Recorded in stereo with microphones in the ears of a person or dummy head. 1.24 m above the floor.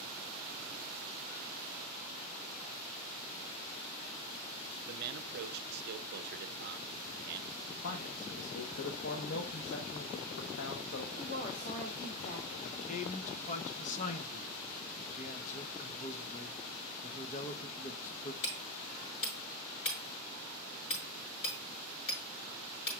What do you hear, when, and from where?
4.8 s a man speaking: 60° right (ahead or behind), 0.6 m
7.7 s a man speaking: 70° left (ahead or behind), 1.0 m
11.2 s a woman speaking: 45° left (ahead or behind), 1.4 m
12.6 s a man speaking: 40° left (ahead or behind), 0.9 m
18.4 s hammering: 30° left (ahead or behind), 5 m